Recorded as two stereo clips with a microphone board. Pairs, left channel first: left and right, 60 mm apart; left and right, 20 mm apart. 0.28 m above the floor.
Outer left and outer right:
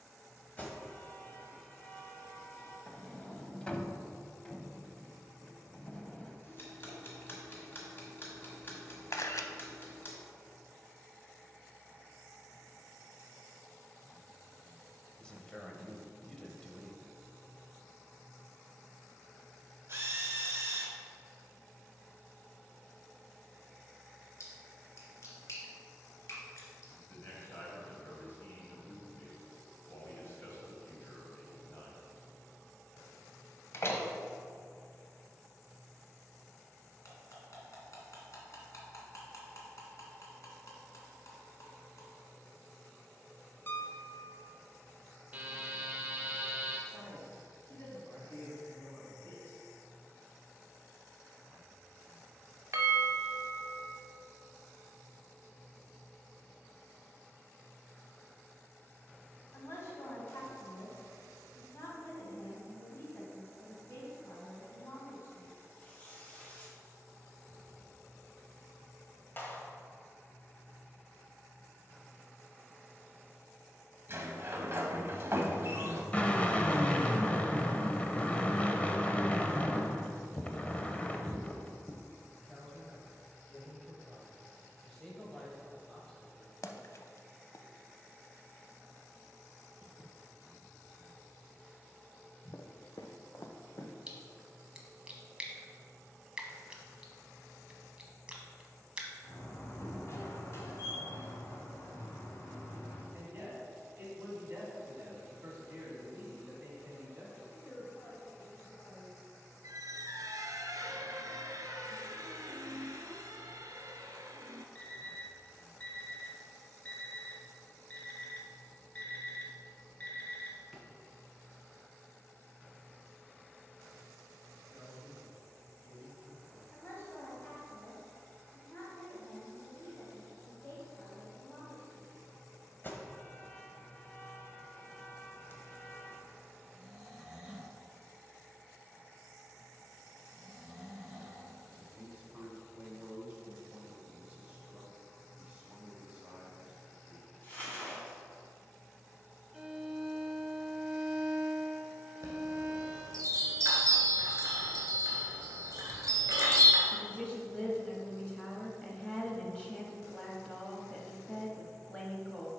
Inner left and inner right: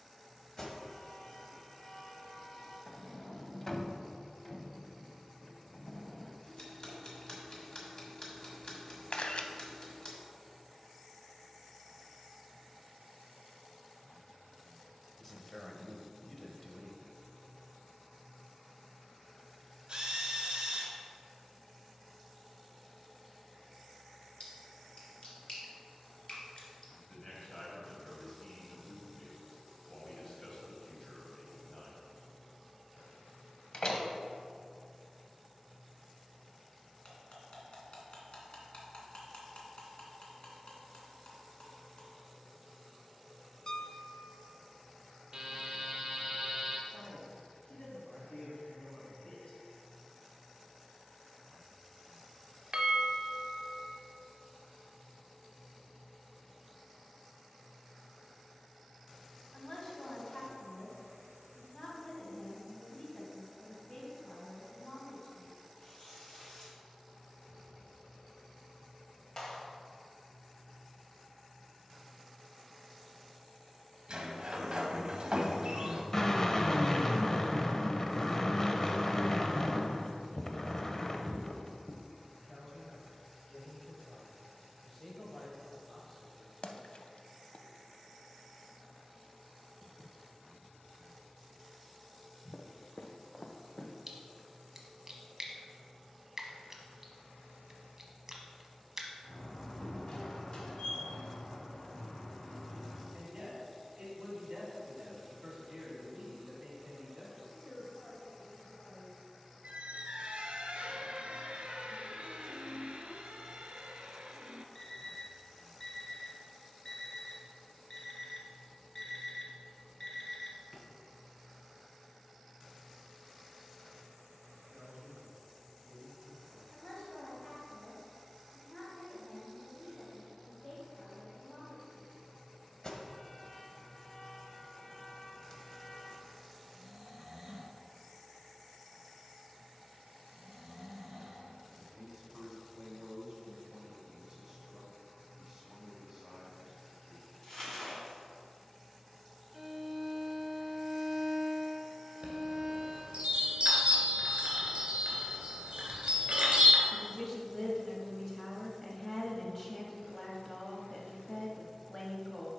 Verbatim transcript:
Isn't fair on you. You didn't do anything. The next item is our routine approval meeting while we discuss the future of Maple nine. Unless you are attacking this, it's not recognizing the defenses of the base flyers democracy. Counter, getting to target. To save the life of an obstacle. And yet, it would be death to them to persevere in the belief that they can be just. Your party is required. Unless you are attacking this, it's not recognizing the defenses of the base flyer democracy. As Hank's first plane rose from the point where the missile struck, he swung to his side and took the gate. The magician lived in a gloomy tower and had an enchanted black dog that he fed with flaming coals.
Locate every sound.
0.6 s an alarm: 25° left (ahead or behind), 1.5 m
2.9 s a sliding door: 20° left (ahead or behind), 0.7 m
6.4 s ticking: 40° left (ahead or behind), 1.5 m
9.1 s a camera shutter: 60° left (ahead or behind), 0.5 m
15.2 s a man speaking: 15° left (ahead or behind), 1.0 m
19.9 s a drill: 45° right (ahead or behind), 1.8 m
24.4 s a splash: 50° left (ahead or behind), 2.5 m
27.1 s a man speaking: 40° left (ahead or behind), 1.9 m
33.7 s a door slam: 50° left (ahead or behind), 0.9 m
37.0 s cutlery clinking: 55° left (ahead or behind), 1.9 m
43.7 s a piano: 40° left (ahead or behind), 0.6 m
45.3 s a buzzer: 25° right (ahead or behind), 1.2 m
46.9 s a man speaking: 40° left (ahead or behind), 1.9 m
52.7 s a bell: 50° right (ahead or behind), 0.7 m
59.5 s a woman speaking: 45° left (ahead or behind), 2.5 m
65.8 s tearing paper: 25° left (ahead or behind), 2.5 m
67.5 s an explosion: 10° right (ahead or behind), 1.3 m
69.4 s a clap: 35° left (ahead or behind), 1.1 m
74.1 s a sliding door: 40° right (ahead or behind), 0.8 m
76.1 s a drill: 25° left (ahead or behind), 0.6 m
82.3 s a man speaking: 5° left (ahead or behind), 1.1 m
86.6 s a splash: 60° left (ahead or behind), 0.5 m
89.8 s footsteps: 15° right (ahead or behind), 1.3 m; by 92.6 s 35° left (ahead or behind), 2.5 m
92.5 s footsteps: 60° left (ahead or behind), 0.9 m; by 93.9 s 65° left (ahead or behind), 1.6 m
94.1 s a splash: 20° right (ahead or behind), 1.1 m
99.2 s a door slam: 50° left (ahead or behind), 1.4 m
103.1 s a man speaking: 30° right (ahead or behind), 2.5 m
107.5 s a woman speaking: 50° left (ahead or behind), 2 m
109.6 s a squeak: 85° right, 0.7 m
114.8 s an alarm clock: 25° left (ahead or behind), 2 m
120.7 s a drawer: centre (ahead or behind), 1.4 m
124.5 s a man speaking: 15° right (ahead or behind), 1.6 m
126.7 s a woman speaking: 30° left (ahead or behind), 1.5 m
132.8 s an alarm: 35° left (ahead or behind), 1.0 m
136.7 s snoring: 10° right (ahead or behind), 1.3 m
141.7 s a man speaking: 10° right (ahead or behind), 1.1 m
147.4 s crumpling: 25° left (ahead or behind), 2.5 m
149.5 s a violin: 15° right (ahead or behind), 0.7 m
152.2 s a chime: 60° right (ahead or behind), 1.9 m
156.9 s a woman speaking: 15° left (ahead or behind), 1.2 m